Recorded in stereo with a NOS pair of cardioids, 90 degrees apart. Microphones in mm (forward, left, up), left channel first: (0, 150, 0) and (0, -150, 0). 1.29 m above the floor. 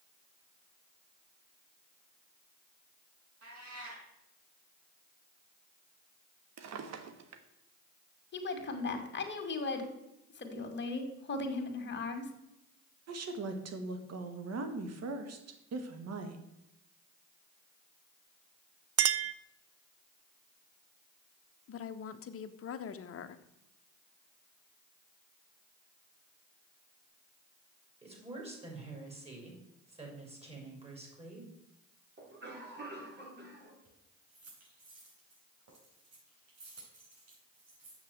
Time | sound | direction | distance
3.4 | a cat meowing | 55° right | 4.5 m
6.6 | a drawer | 65° right | 1.2 m
8.3 | a woman speaking | 35° left | 2.5 m
13.1 | a woman speaking | 60° right | 1.9 m
19.0 | a clink | 50° right | 0.6 m
21.7 | a woman speaking | 50° left | 1.0 m
28.0 | a woman speaking | 20° right | 5.5 m
32.2 | a cough | 35° right | 4.5 m
33.9 | keys jangling | 55° right | 5 m